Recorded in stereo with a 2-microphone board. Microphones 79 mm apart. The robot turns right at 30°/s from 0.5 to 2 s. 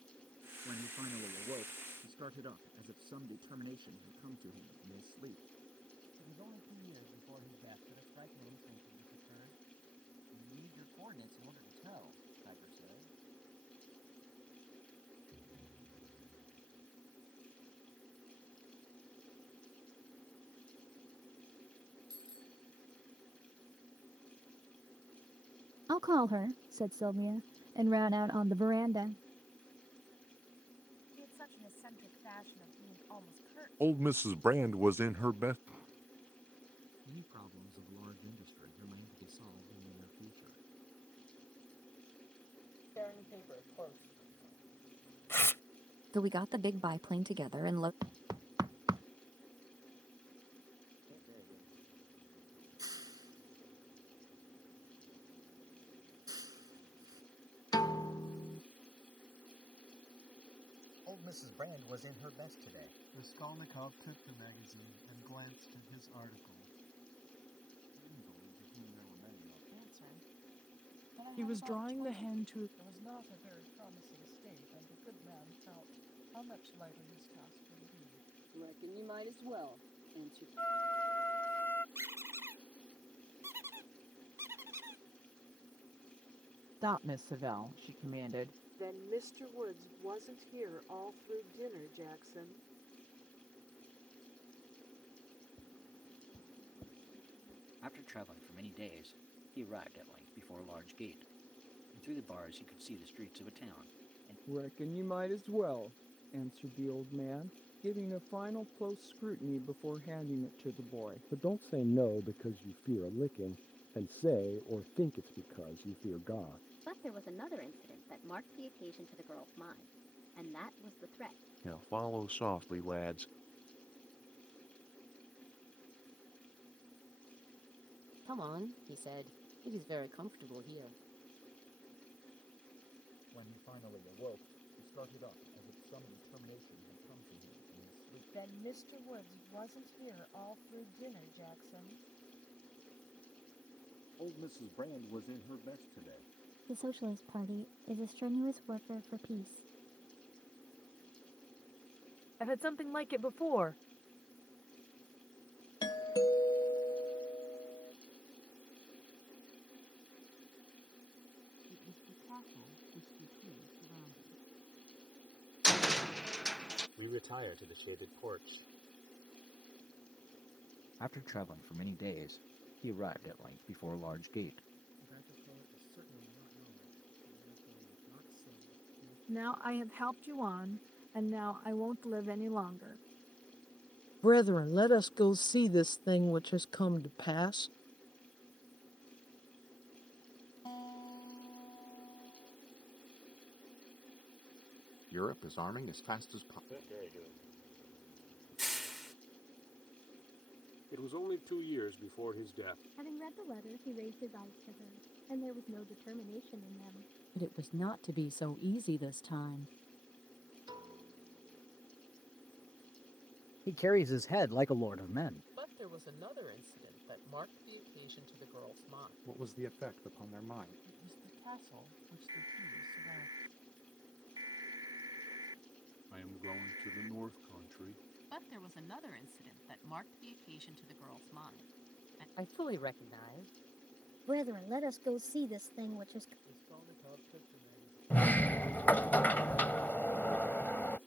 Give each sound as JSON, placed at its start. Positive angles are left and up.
{"t": 0.7, "sound": "a man speaking", "side_deg": -40}
{"t": 6.2, "sound": "a man speaking", "side_deg": -80}
{"t": 10.3, "sound": "a man speaking", "side_deg": -80}
{"t": 15.3, "sound": "a thud", "side_deg": -75}
{"t": 22.1, "sound": "a bicycle bell", "side_deg": -55}
{"t": 25.9, "sound": "a woman speaking", "side_deg": -55}
{"t": 31.2, "sound": "a woman speaking", "side_deg": 30}
{"t": 33.8, "sound": "a man speaking", "side_deg": -30}
{"t": 35.7, "sound": "a gunshot", "side_deg": -15}
{"t": 37.0, "sound": "a man speaking", "side_deg": -65}
{"t": 43.0, "sound": "tearing paper", "side_deg": 30}
{"t": 46.1, "sound": "a woman speaking", "side_deg": -70}
{"t": 48.0, "sound": "knocking", "side_deg": -55}
{"t": 51.1, "sound": "a rattle", "side_deg": -50}
{"t": 57.7, "sound": "a piano", "side_deg": 55}
{"t": 61.1, "sound": "a man speaking", "side_deg": -50}
{"t": 63.1, "sound": "a man speaking", "side_deg": 65}
{"t": 68.0, "sound": "a man speaking", "side_deg": -60}
{"t": 69.7, "sound": "a woman speaking", "side_deg": -60}
{"t": 71.4, "sound": "a woman speaking", "side_deg": 5}
{"t": 72.8, "sound": "a woman speaking", "side_deg": -5}
{"t": 78.5, "sound": "a woman speaking", "side_deg": -85}
{"t": 80.6, "sound": "a flute", "side_deg": 25}
{"t": 82.0, "sound": "a squeak", "side_deg": -35}
{"t": 86.8, "sound": "a woman speaking", "side_deg": -60}
{"t": 88.8, "sound": "a woman speaking", "side_deg": -45}
{"t": 95.6, "sound": "tapping", "side_deg": 45}
{"t": 97.8, "sound": "a man speaking", "side_deg": 5}
{"t": 104.5, "sound": "a woman speaking", "side_deg": 0}
{"t": 111.3, "sound": "a man speaking", "side_deg": 20}
{"t": 116.9, "sound": "a woman speaking", "side_deg": 15}
{"t": 121.6, "sound": "a man speaking", "side_deg": 15}
{"t": 128.2, "sound": "a woman speaking", "side_deg": -65}
{"t": 133.3, "sound": "a man speaking", "side_deg": 80}
{"t": 138.3, "sound": "a woman speaking", "side_deg": 50}
{"t": 144.2, "sound": "a man speaking", "side_deg": 80}
{"t": 146.7, "sound": "a woman speaking", "side_deg": -65}
{"t": 152.4, "sound": "a woman speaking", "side_deg": 20}
{"t": 155.8, "sound": "a doorbell", "side_deg": 55}
{"t": 161.7, "sound": "a woman speaking", "side_deg": 5}
{"t": 165.6, "sound": "a cupboard door", "side_deg": -10}
{"t": 167.0, "sound": "a man speaking", "side_deg": -85}
{"t": 171.0, "sound": "a man speaking", "side_deg": 45}
{"t": 175.0, "sound": "a man speaking", "side_deg": -65}
{"t": 179.3, "sound": "a woman speaking", "side_deg": -25}
{"t": 184.2, "sound": "a woman speaking", "side_deg": 65}
{"t": 190.7, "sound": "a guitar", "side_deg": 70}
{"t": 195.1, "sound": "a man speaking", "side_deg": 65}
{"t": 196.7, "sound": "a rattle", "side_deg": -5}
{"t": 200.9, "sound": "a man speaking", "side_deg": 85}
{"t": 203.0, "sound": "a woman speaking", "side_deg": 20}
{"t": 207.3, "sound": "a woman speaking", "side_deg": 70}
{"t": 210.7, "sound": "a piano", "side_deg": -70}
{"t": 213.7, "sound": "a man speaking", "side_deg": 40}
{"t": 215.6, "sound": "a woman speaking", "side_deg": -70}
{"t": 219.2, "sound": "a man speaking", "side_deg": -5}
{"t": 220.8, "sound": "a woman speaking", "side_deg": -80}
{"t": 222.3, "sound": "an alarm", "side_deg": -55}
{"t": 226.1, "sound": "a man speaking", "side_deg": 5}
{"t": 228.3, "sound": "a woman speaking", "side_deg": 5}
{"t": 232.4, "sound": "a man speaking", "side_deg": 70}
{"t": 234.3, "sound": "a woman speaking", "side_deg": -55}
{"t": 236.4, "sound": "a man speaking", "side_deg": -70}
{"t": 238.1, "sound": "a sliding door", "side_deg": 20}